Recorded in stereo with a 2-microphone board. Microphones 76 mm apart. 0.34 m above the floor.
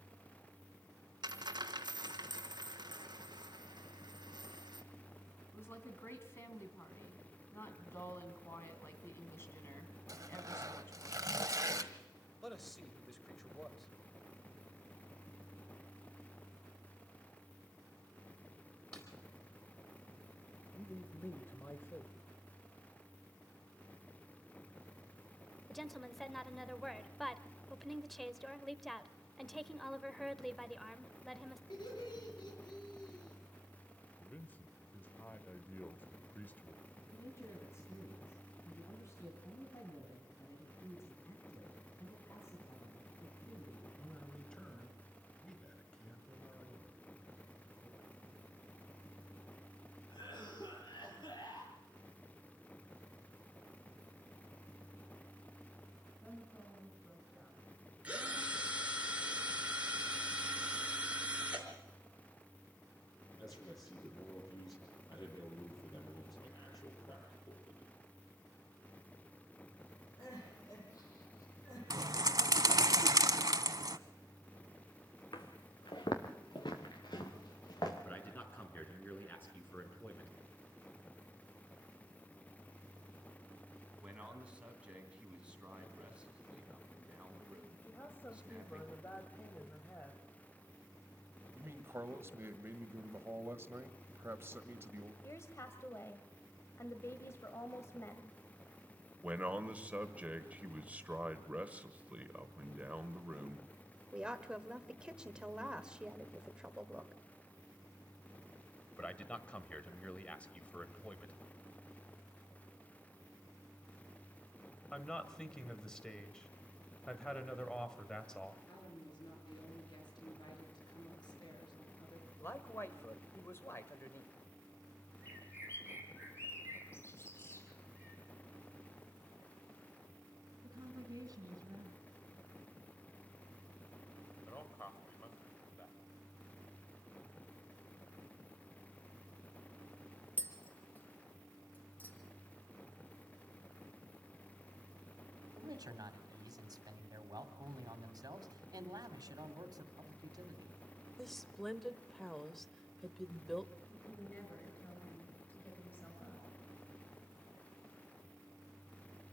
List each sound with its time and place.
1.2 s a dropped coin: 75° right (ahead or behind), 1.2 m
5.5 s a woman speaking: 30° left (ahead or behind), 2.5 m
10.1 s tearing paper: 50° right (ahead or behind), 1.6 m
12.4 s a man speaking: centre (ahead or behind), 1.3 m
18.9 s a snare drum: 20° left (ahead or behind), 4 m
20.8 s a man speaking: 35° left (ahead or behind), 1.2 m
25.7 s a woman speaking: centre (ahead or behind), 0.9 m
31.7 s laughter: 80° left, 6 m
34.2 s a man speaking: 25° left (ahead or behind), 0.9 m
37.1 s a man speaking: 35° left (ahead or behind), 3.5 m
44.0 s a man speaking: 20° left (ahead or behind), 4.5 m
50.1 s a cough: 80° left, 6 m
56.2 s a woman speaking: 10° left (ahead or behind), 3.5 m
58.0 s a drill: 20° right (ahead or behind), 4.5 m
63.4 s a man speaking: 65° left (ahead or behind), 9 m
70.2 s crying: 45° left (ahead or behind), 9 m
71.9 s a bird: 55° right (ahead or behind), 0.9 m
75.3 s footsteps: 70° left (ahead or behind), 2 m; by 78.0 s 60° left (ahead or behind), 4 m
78.0 s a man speaking: 25° left (ahead or behind), 5 m
84.0 s a man speaking: 15° right (ahead or behind), 3.5 m
87.8 s a woman speaking: 30° left (ahead or behind), 1.7 m
91.5 s a man speaking: 30° right (ahead or behind), 1.4 m
95.2 s a woman speaking: 40° left (ahead or behind), 1.4 m
99.2 s a man speaking: 20° right (ahead or behind), 1.5 m
104.1 s a woman speaking: 10° right (ahead or behind), 1.3 m
109.0 s a man speaking: 15° left (ahead or behind), 1.4 m
114.9 s a man speaking: 10° left (ahead or behind), 2.0 m
118.7 s a woman speaking: 80° left, 6 m
122.4 s a man speaking: 35° left (ahead or behind), 1.4 m
125.2 s a bird: 35° left (ahead or behind), 2.5 m
130.6 s a woman speaking: 60° right (ahead or behind), 4 m
134.5 s a man speaking: 30° left (ahead or behind), 1.8 m
140.4 s tapping: 25° left (ahead or behind), 1.9 m
145.6 s a man speaking: 60° right (ahead or behind), 2.0 m
151.2 s a woman speaking: 5° left (ahead or behind), 0.9 m
153.9 s a woman speaking: 25° left (ahead or behind), 6.5 m